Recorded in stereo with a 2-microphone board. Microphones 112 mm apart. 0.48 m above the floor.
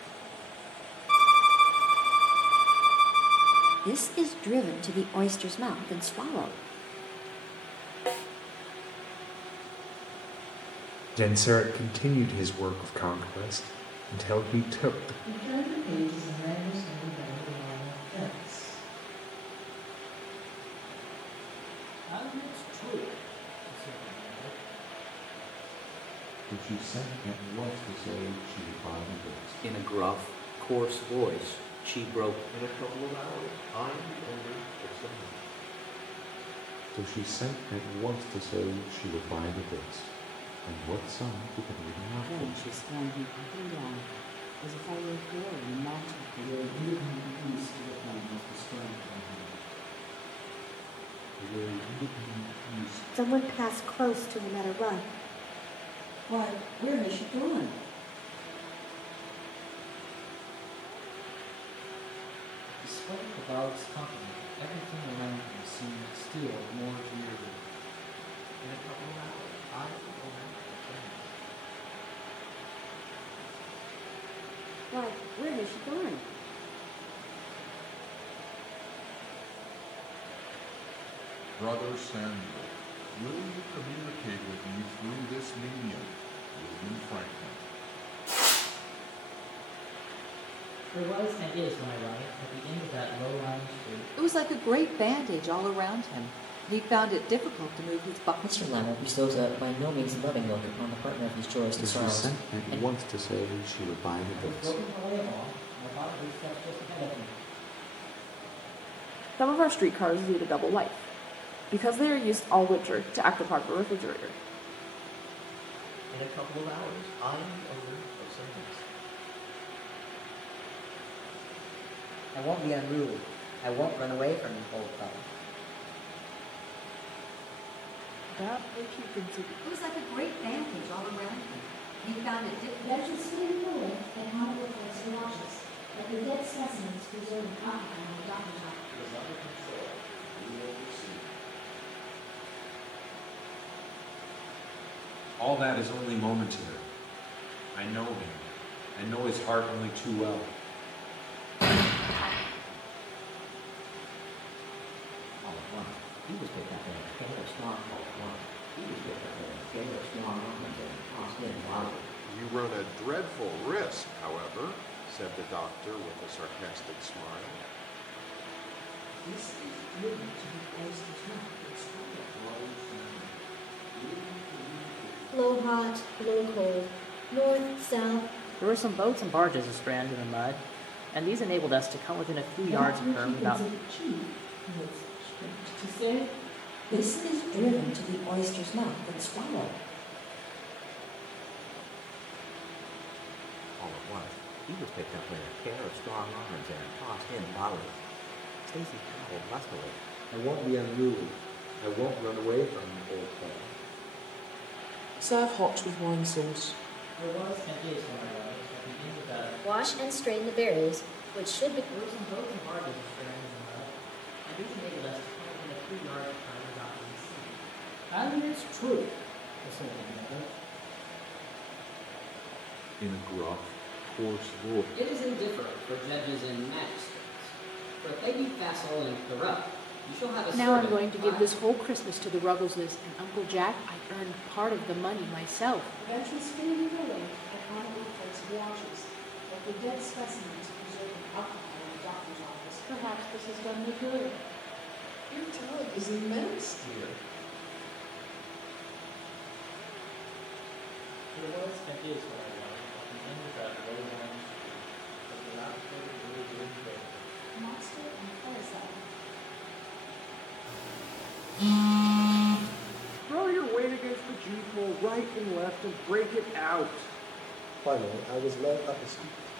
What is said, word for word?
This is driven to the oyster's mouth and swallowed. Genseric continued his work of conquest until he took the pages of Randall's That's true. But she sent at once to say she would buy the books. In a gruff, coarse voice, she broke in a couple of hours. I am the owner of something. So she sent at once to say she would buy the books. And what sum did the maiden offer? Then she sprang him quickly down, as if I were a girl in a mountain. The idea of the east of the land was described by him. The idea east. Someone passed close to the Meadow Run. Why, where has she gone? Despite the bog's company, everything around him seemed still more dreary. In a couple of hours, I will go back to the Why, where has she gone? Brother Samuel, will you communicate with me through this medium, William Franklin? There was and is, my right, at the end of that low-lying street. It was like a great bandage all around him. He found it difficult to move his buckle. Mister Lammer bestows a by no means loving look upon the partner of his joys and sorrows. She sent at once to say she would buy the books. Some of our streetcars lead a double life, because they are used all winter to act upon the refrigerator. In a couple of hours, I am the owner of some things. I won't be unruly. I won't run away from you, old fellow. That which you consider. It was like a great bandage all around him. He found it difficult. That should stay full and humble as he watches, like the dead specimens preserved in cotton on the doctor's office. It was under control. We will receive. All that is only momentary. I know him. I know his heart only too well. All at once, he was picked up in a fair small all at once. He was picked up in a fair small and tossed in wildly. You run a dreadful risk, however, said the doctor with a sarcastic smile. This is driven to the oyster's mouth. It's blow hot, blow cold, north, south. There were some boats and barges astrand in the mud, and these enabled us to come within a few yards of her without... To say, this is driven to the oyster's mouth and swallowed. All at once, he was picked up in a pair of strong arms and tossed in bodily. Stacy howled lustily. I won't be unruly. I won't run away from you, old fellow. Serve hot with wine sauce. There was and is one of those at the end of that. Wash and strain the berries, which should be... There were some boats and barges astrand in the mud, and these enabled us to come within a few yards of her without being seen. And it's true, asserted another. In a gruff, coarse voice. It is indifferent for judges and magistrates, for if they be facile and corrupt, you shall have a now I'm going to give this whole Christmas to the Ruggleses, and Uncle Jack, I earned part of the money myself. Eventually spinning away upon the place of watches, like the dead specimens preserved in alcohol in the doctor's office. Perhaps this has done me good. Your talent is immense, dear. There was and is what I was at the end of that low-lying street, but without further really good faith. Monster and parasite. Throw your weight against the G-pole right and left and break it out. Finally, I was led up a steep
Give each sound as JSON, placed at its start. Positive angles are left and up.
{"t": 1.1, "sound": "a violin", "side_deg": 5, "distance_m": 0.5}
{"t": 3.9, "sound": "a woman speaking", "side_deg": 10, "distance_m": 0.7}
{"t": 8.1, "sound": "a snare drum", "side_deg": 15, "distance_m": 0.6}
{"t": 11.2, "sound": "a man speaking", "side_deg": 40, "distance_m": 1.1}
{"t": 15.2, "sound": "a woman speaking", "side_deg": -80, "distance_m": 7.0}
{"t": 22.1, "sound": "a man speaking", "side_deg": -65, "distance_m": 3.0}
{"t": 26.5, "sound": "a man speaking", "side_deg": -20, "distance_m": 3.5}
{"t": 29.6, "sound": "a man speaking", "side_deg": -15, "distance_m": 1.2}
{"t": 32.5, "sound": "a man speaking", "side_deg": 15, "distance_m": 6.0}
{"t": 36.9, "sound": "a man speaking", "side_deg": -35, "distance_m": 1.0}
{"t": 42.2, "sound": "a woman speaking", "side_deg": -30, "distance_m": 1.3}
{"t": 46.4, "sound": "a man speaking", "side_deg": -80, "distance_m": 8.0}
{"t": 51.4, "sound": "a man speaking", "side_deg": 30, "distance_m": 1.6}
{"t": 53.1, "sound": "a woman speaking", "side_deg": 25, "distance_m": 1.2}
{"t": 56.3, "sound": "a woman speaking", "side_deg": -80, "distance_m": 3.0}
{"t": 62.7, "sound": "a man speaking", "side_deg": -55, "distance_m": 3.0}
{"t": 68.6, "sound": "a man speaking", "side_deg": -10, "distance_m": 8.0}
{"t": 74.9, "sound": "a woman speaking", "side_deg": -20, "distance_m": 0.9}
{"t": 81.6, "sound": "a man speaking", "side_deg": 0, "distance_m": 2.0}
{"t": 88.3, "sound": "tearing paper", "side_deg": 25, "distance_m": 3.5}
{"t": 90.9, "sound": "a man speaking", "side_deg": -30, "distance_m": 5.5}
{"t": 94.2, "sound": "a woman speaking", "side_deg": -35, "distance_m": 0.8}
{"t": 98.4, "sound": "a man speaking", "side_deg": -55, "distance_m": 1.8}
{"t": 101.8, "sound": "a man speaking", "side_deg": 40, "distance_m": 1.0}
{"t": 104.4, "sound": "a man speaking", "side_deg": -70, "distance_m": 2.5}
{"t": 109.4, "sound": "a woman speaking", "side_deg": 20, "distance_m": 0.7}
{"t": 116.1, "sound": "a man speaking", "side_deg": -60, "distance_m": 2.0}
{"t": 122.3, "sound": "a man speaking", "side_deg": 25, "distance_m": 2.0}
{"t": 128.3, "sound": "a woman speaking", "side_deg": -10, "distance_m": 0.8}
{"t": 129.6, "sound": "a woman speaking", "side_deg": 20, "distance_m": 5.0}
{"t": 132.8, "sound": "a woman speaking", "side_deg": -80, "distance_m": 9.5}
{"t": 138.9, "sound": "a man speaking", "side_deg": -55, "distance_m": 7.5}
{"t": 145.4, "sound": "a man speaking", "side_deg": 15, "distance_m": 3.0}
{"t": 151.6, "sound": "an explosion", "side_deg": 25, "distance_m": 2.5}
{"t": 155.4, "sound": "a man speaking", "side_deg": -65, "distance_m": 3.0}
{"t": 157.9, "sound": "a man speaking", "side_deg": -70, "distance_m": 8.0}
{"t": 162.2, "sound": "a man speaking", "side_deg": -5, "distance_m": 1.0}
{"t": 169.2, "sound": "a woman speaking", "side_deg": -50, "distance_m": 7.0}
{"t": 172.3, "sound": "a man speaking", "side_deg": -70, "distance_m": 9.0}
{"t": 175.3, "sound": "a woman speaking", "side_deg": 50, "distance_m": 1.7}
{"t": 178.6, "sound": "a man speaking", "side_deg": -20, "distance_m": 0.7}
{"t": 182.6, "sound": "a woman speaking", "side_deg": -60, "distance_m": 9.0}
{"t": 186.9, "sound": "a woman speaking", "side_deg": 60, "distance_m": 1.9}
{"t": 193.8, "sound": "a man speaking", "side_deg": -25, "distance_m": 1.0}
{"t": 200.3, "sound": "a man speaking", "side_deg": -45, "distance_m": 1.3}
{"t": 205.2, "sound": "a woman speaking", "side_deg": -50, "distance_m": 1.1}
{"t": 207.2, "sound": "a man speaking", "side_deg": -45, "distance_m": 8.0}
{"t": 209.6, "sound": "a woman speaking", "side_deg": 0, "distance_m": 1.6}
{"t": 211.9, "sound": "a man speaking", "side_deg": -5, "distance_m": 4.0}
{"t": 218.1, "sound": "a man speaking", "side_deg": -70, "distance_m": 3.5}
{"t": 223.0, "sound": "a man speaking", "side_deg": 15, "distance_m": 0.8}
{"t": 224.9, "sound": "a man speaking", "side_deg": -35, "distance_m": 5.5}
{"t": 230.5, "sound": "a woman speaking", "side_deg": -15, "distance_m": 0.8}
{"t": 236.0, "sound": "a woman speaking", "side_deg": -70, "distance_m": 7.5}
{"t": 242.9, "sound": "a woman speaking", "side_deg": -40, "distance_m": 1.9}
{"t": 245.3, "sound": "a woman speaking", "side_deg": 45, "distance_m": 3.0}
{"t": 251.3, "sound": "a man speaking", "side_deg": -40, "distance_m": 7.5}
{"t": 257.6, "sound": "a woman speaking", "side_deg": -60, "distance_m": 4.0}
{"t": 260.7, "sound": "a phone buzzing", "side_deg": -10, "distance_m": 7.5}
{"t": 263.3, "sound": "a woman speaking", "side_deg": -15, "distance_m": 1.0}
{"t": 267.9, "sound": "a man speaking", "side_deg": -25, "distance_m": 1.5}